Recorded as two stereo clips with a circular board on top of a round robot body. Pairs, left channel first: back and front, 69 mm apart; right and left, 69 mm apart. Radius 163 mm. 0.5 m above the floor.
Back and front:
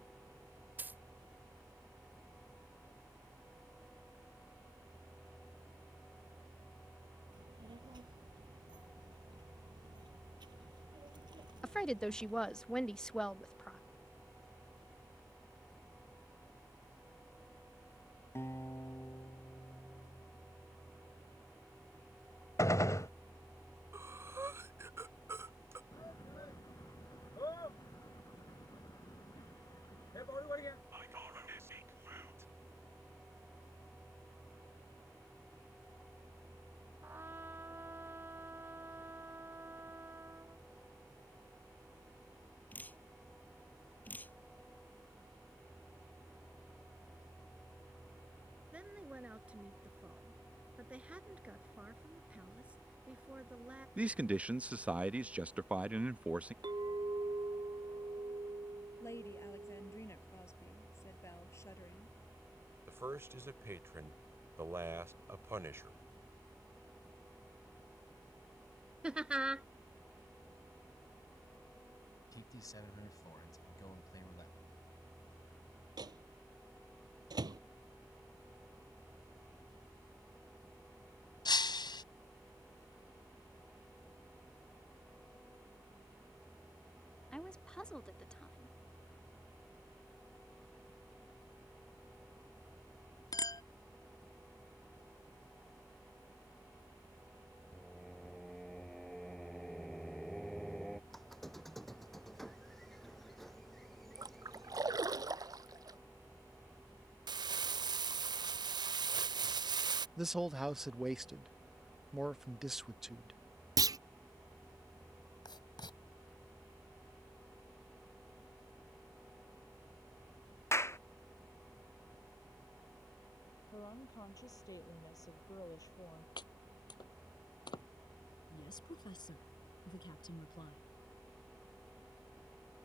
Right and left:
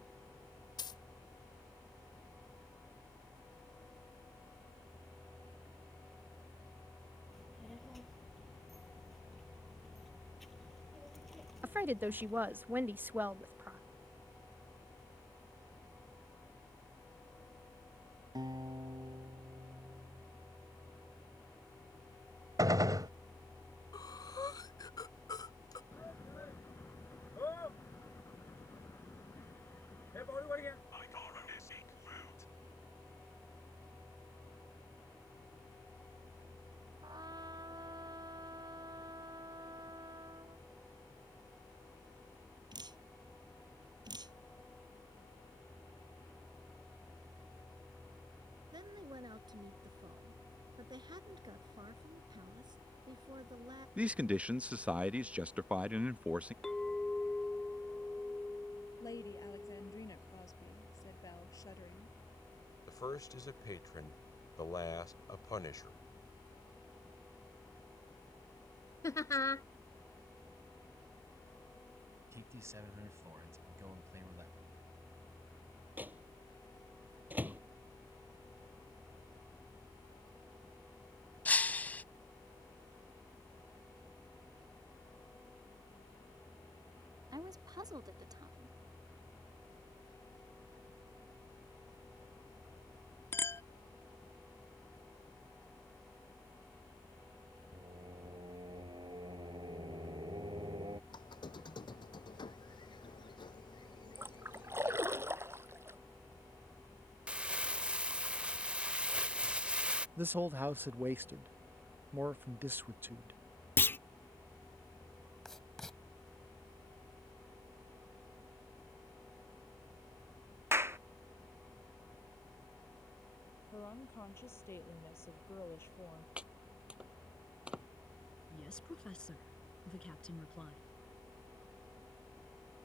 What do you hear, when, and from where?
0.8 s a dropped coin: 65° right
7.3 s a child speaking: straight ahead
11.6 s a woman speaking: 110° left
18.4 s a guitar: 120° left
22.6 s a gunshot: 130° left
23.9 s breathing: 55° right
25.9 s a shout: 145° right
30.9 s whispering: 50° right
37.0 s a trumpet: 60° left
42.7 s dripping: 110° left
48.7 s a woman speaking: 70° left
54.0 s a man speaking: 40° left
56.6 s a clink: 5° right
59.0 s a woman speaking: 130° right
62.9 s a man speaking: 55° right
69.0 s laughter: 75° right
72.3 s a man speaking: 140° left
76.0 s a microwave: 25° left
81.5 s breaking glass: 160° right
87.3 s a woman speaking: 100° left
93.3 s a clink: 145° right
97.7 s singing: 95° left
101.1 s a squeak: 95° right
104.2 s a splash: 35° left
107.3 s crumpling: 15° left
110.2 s a man speaking: 80° left
113.8 s a clunk: 30° right
115.5 s writing: 175° right
120.7 s a clap: 135° left
123.7 s a woman speaking: 145° right
126.4 s chopping: 165° left
128.5 s a woman speaking: 170° right